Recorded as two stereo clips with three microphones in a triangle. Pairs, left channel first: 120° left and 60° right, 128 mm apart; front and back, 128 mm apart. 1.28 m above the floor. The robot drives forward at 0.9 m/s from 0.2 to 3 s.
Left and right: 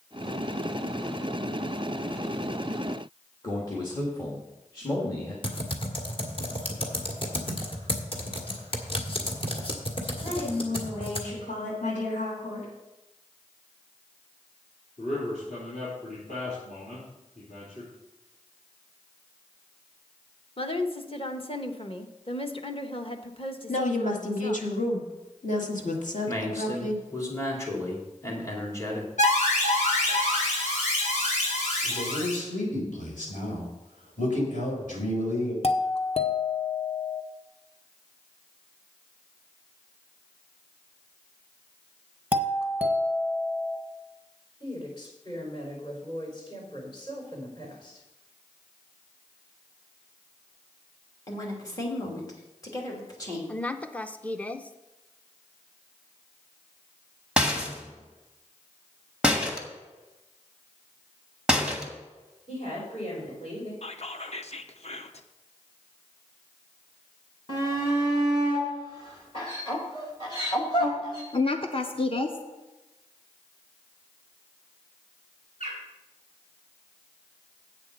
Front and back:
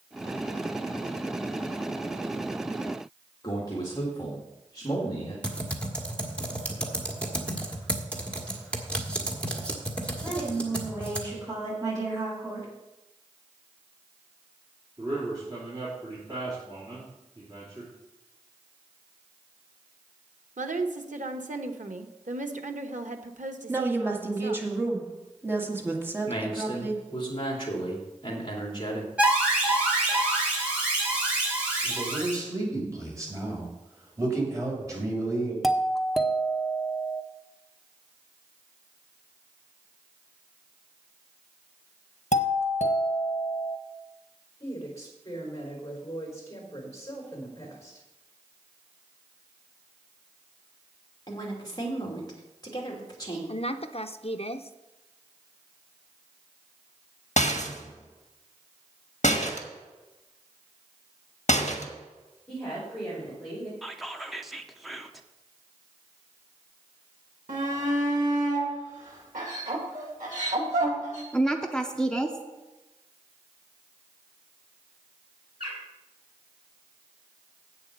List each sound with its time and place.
3.4 s a man speaking: 60° left, 1.9 m
5.4 s typing on a keyboard: 80° left, 1.6 m
10.2 s a woman speaking: 115° left, 6.5 m
15.0 s a man speaking: 120° left, 4 m
20.6 s a woman speaking: 165° left, 1.1 m
23.7 s a woman speaking: 105° left, 1.9 m
26.3 s a man speaking: 55° left, 3 m
29.2 s an alarm: 100° left, 4.5 m
31.8 s a man speaking: 115° left, 5 m
35.6 s a doorbell: 90° left, 0.9 m
42.3 s a doorbell: 20° left, 1.4 m
44.6 s a woman speaking: 65° left, 4.5 m
51.3 s a woman speaking: 60° left, 2.5 m
53.5 s a woman speaking: 40° left, 0.6 m
57.4 s a rattle: 20° left, 1.2 m
62.5 s a woman speaking: 80° left, 6.5 m
63.8 s whispering: 90° left, 0.8 m
67.5 s a shout: 170° left, 2.5 m
71.3 s a woman speaking: 85° left, 0.6 m
75.6 s a bird: 135° left, 6.5 m